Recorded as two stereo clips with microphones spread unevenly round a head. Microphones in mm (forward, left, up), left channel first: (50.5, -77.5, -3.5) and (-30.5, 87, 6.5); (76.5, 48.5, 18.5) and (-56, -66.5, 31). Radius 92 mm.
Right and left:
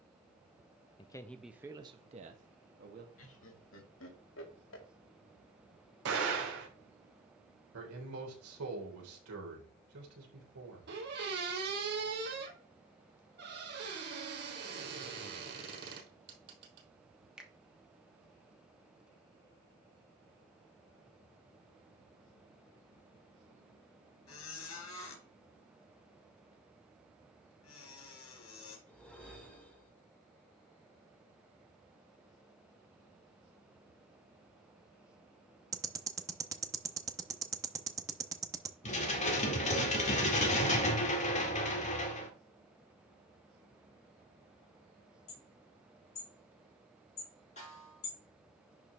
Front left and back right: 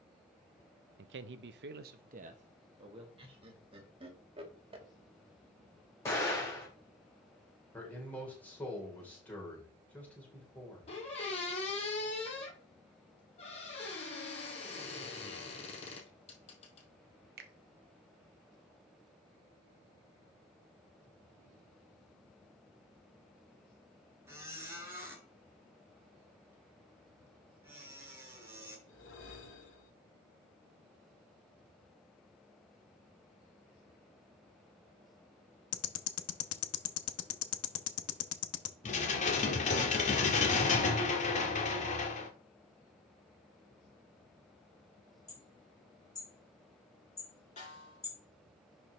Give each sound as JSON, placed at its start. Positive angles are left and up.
{"t": 1.0, "sound": "a man speaking", "azimuth_deg": -125, "distance_m": 0.7}
{"t": 3.2, "sound": "laughter", "azimuth_deg": -80, "distance_m": 2.0}
{"t": 6.0, "sound": "an explosion", "azimuth_deg": 115, "distance_m": 4.5}
{"t": 7.7, "sound": "a man speaking", "azimuth_deg": 120, "distance_m": 3.5}
{"t": 10.9, "sound": "a squeak", "azimuth_deg": 100, "distance_m": 2.0}
{"t": 17.4, "sound": "a finger snap", "azimuth_deg": -155, "distance_m": 1.0}
{"t": 24.3, "sound": "a squeak", "azimuth_deg": -65, "distance_m": 3.0}
{"t": 28.9, "sound": "a whoosh", "azimuth_deg": 20, "distance_m": 1.6}
{"t": 35.7, "sound": "ticking", "azimuth_deg": 45, "distance_m": 0.7}
{"t": 38.8, "sound": "dishes clattering", "azimuth_deg": -10, "distance_m": 1.6}
{"t": 45.3, "sound": "hammering", "azimuth_deg": -30, "distance_m": 3.0}
{"t": 47.6, "sound": "a snare drum", "azimuth_deg": -10, "distance_m": 5.5}